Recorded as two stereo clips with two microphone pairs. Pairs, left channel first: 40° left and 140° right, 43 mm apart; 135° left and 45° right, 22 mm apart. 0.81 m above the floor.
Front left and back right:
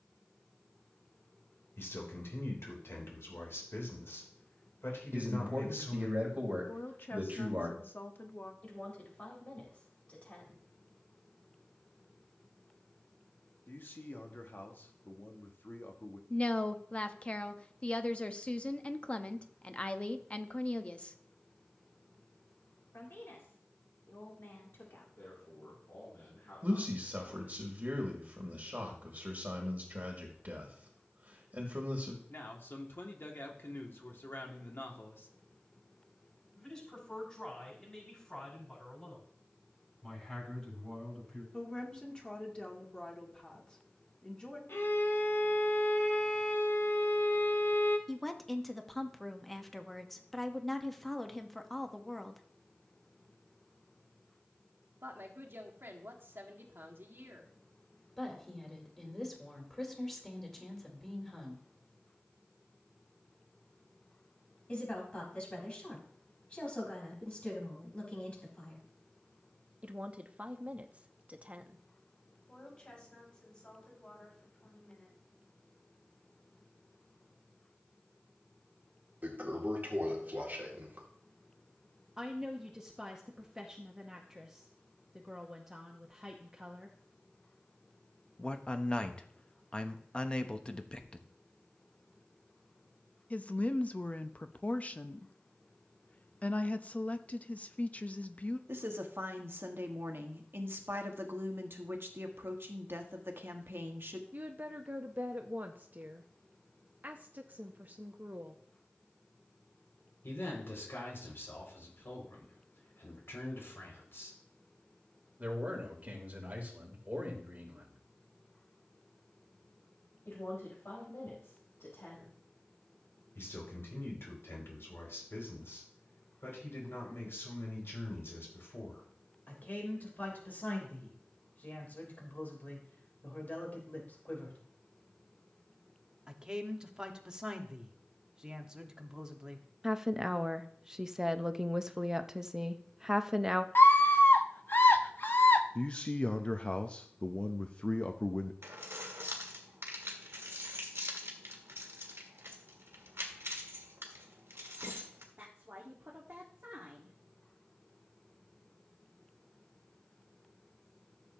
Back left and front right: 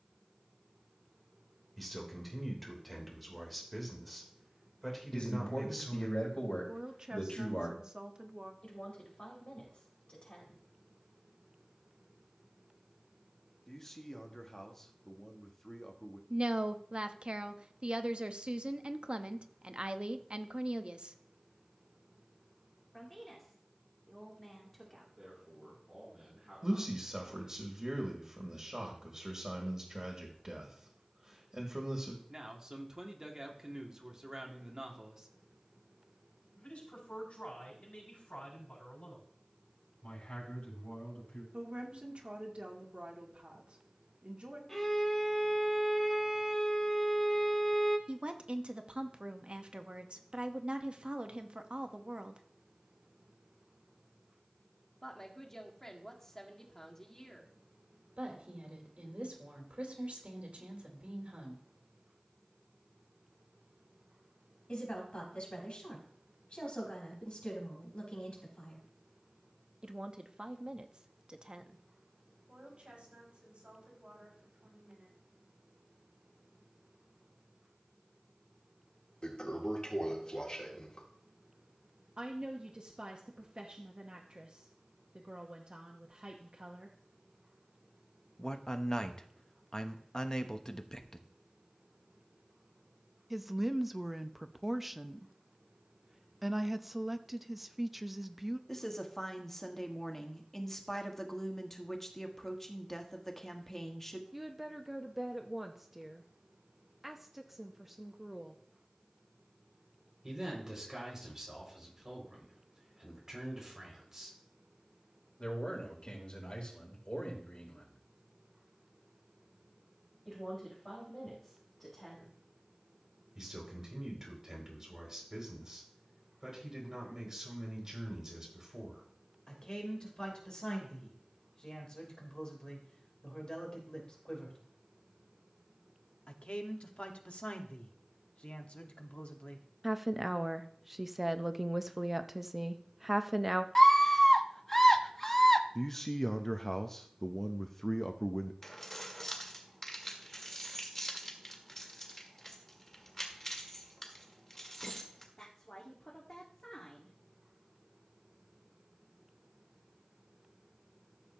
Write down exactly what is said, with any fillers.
He still continued to attend to his wife's business, but he It did is not make important to so be a many... radical work. Boiled The true chestnuts art. and salted water. It wanted five minutes to ten. Do you see yonder house, the one with three upper windows? No, laughed Carol. The others are Susan and Clement and Eily and Cornelius. From Venus, the old man took out. Therefore, all men have... Lucy suffered severely from the shock of Sir Simon's tragic death, and from the... Su- now, some twenty dugout canoes were surrounding the Nautilus. If it is preferred dry, it may be fried in butter alone. My haggard and wild appear... Though Remsen trotted down the bridle paths, enjoyed... He went into the pump room afterwards, but I would not have followed him for all the world. But my good young friend, what's seventy pounds a year? But, he added, in this war, prisoners stand a chance of being hung. Isabel thought this rather sharp. She also got up and stood a moment, looking into the fire. It wanted five minutes to ten. Boiled chestnuts and salted water for twenty minutes. The Gerber toilet flushing. I know you despise the profession of an actress, the girl went on with heightened color. What a night. I'm unable to depict it. His limbs were in proportion, and I had selected his features as beautiful. This is a fine Sunday morning, in spite of the gloom into which the approaching death of the campaign should... You had better go to bed at once, dear. Ask Dixon for some gruel. He then disguised himself as a pilgrim and returned to France. There were no kings in Iceland or in Greenland. It wanted five minutes to ten. He still continued to attend to his wife's business, but he did not make so many journeys as before. I came to fight beside thee, she answered composedly, though her delicate lips quivered. I came to fight beside thee, she answered composedly. Half an hour, she said, looking wistfully out to sea. Half an hour. Do you see yonder house, the one with three upper windows? That's why he put up that sign.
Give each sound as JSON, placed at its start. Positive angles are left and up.
{"t": 1.8, "sound": "a man speaking", "azimuth_deg": 50, "distance_m": 3.0}
{"t": 5.1, "sound": "a man speaking", "azimuth_deg": 165, "distance_m": 3.0}
{"t": 6.7, "sound": "a woman speaking", "azimuth_deg": 5, "distance_m": 1.1}
{"t": 8.6, "sound": "a woman speaking", "azimuth_deg": 95, "distance_m": 4.5}
{"t": 13.7, "sound": "a man speaking", "azimuth_deg": 65, "distance_m": 1.4}
{"t": 16.3, "sound": "a woman speaking", "azimuth_deg": -20, "distance_m": 0.7}
{"t": 22.9, "sound": "a woman speaking", "azimuth_deg": 50, "distance_m": 2.5}
{"t": 25.2, "sound": "a man speaking", "azimuth_deg": 30, "distance_m": 6.0}
{"t": 26.6, "sound": "a man speaking", "azimuth_deg": -100, "distance_m": 1.6}
{"t": 32.3, "sound": "a man speaking", "azimuth_deg": 15, "distance_m": 1.9}
{"t": 36.6, "sound": "a man speaking", "azimuth_deg": 115, "distance_m": 5.5}
{"t": 40.0, "sound": "a man speaking", "azimuth_deg": 115, "distance_m": 5.5}
{"t": 41.5, "sound": "a woman speaking", "azimuth_deg": -25, "distance_m": 2.0}
{"t": 44.7, "sound": "a violin", "azimuth_deg": 60, "distance_m": 1.4}
{"t": 48.1, "sound": "a woman speaking", "azimuth_deg": -45, "distance_m": 1.0}
{"t": 55.0, "sound": "a woman speaking", "azimuth_deg": -160, "distance_m": 1.6}
{"t": 58.2, "sound": "a woman speaking", "azimuth_deg": -40, "distance_m": 3.0}
{"t": 64.7, "sound": "a woman speaking", "azimuth_deg": 100, "distance_m": 4.5}
{"t": 69.8, "sound": "a woman speaking", "azimuth_deg": -85, "distance_m": 0.7}
{"t": 72.5, "sound": "a woman speaking", "azimuth_deg": -20, "distance_m": 5.0}
{"t": 79.2, "sound": "a toilet flushing", "azimuth_deg": 175, "distance_m": 2.0}
{"t": 82.2, "sound": "a woman speaking", "azimuth_deg": -65, "distance_m": 0.9}
{"t": 88.4, "sound": "a man speaking", "azimuth_deg": 95, "distance_m": 0.9}
{"t": 93.3, "sound": "a woman speaking", "azimuth_deg": 30, "distance_m": 0.6}
{"t": 98.7, "sound": "a woman speaking", "azimuth_deg": -150, "distance_m": 1.3}
{"t": 104.3, "sound": "a woman speaking", "azimuth_deg": -120, "distance_m": 0.6}
{"t": 110.2, "sound": "a man speaking", "azimuth_deg": 25, "distance_m": 5.0}
{"t": 115.4, "sound": "a man speaking", "azimuth_deg": 170, "distance_m": 3.0}
{"t": 120.2, "sound": "a woman speaking", "azimuth_deg": 45, "distance_m": 4.5}
{"t": 123.3, "sound": "a man speaking", "azimuth_deg": 20, "distance_m": 5.0}
{"t": 129.5, "sound": "a man speaking", "azimuth_deg": 85, "distance_m": 3.0}
{"t": 136.3, "sound": "a man speaking", "azimuth_deg": 150, "distance_m": 1.2}
{"t": 139.8, "sound": "a woman speaking", "azimuth_deg": -90, "distance_m": 0.5}
{"t": 143.8, "sound": "a scream", "azimuth_deg": 65, "distance_m": 1.1}
{"t": 145.8, "sound": "a man speaking", "azimuth_deg": 70, "distance_m": 0.6}
{"t": 148.6, "sound": "keys jangling", "azimuth_deg": -155, "distance_m": 1.7}
{"t": 155.4, "sound": "a woman speaking", "azimuth_deg": 175, "distance_m": 1.5}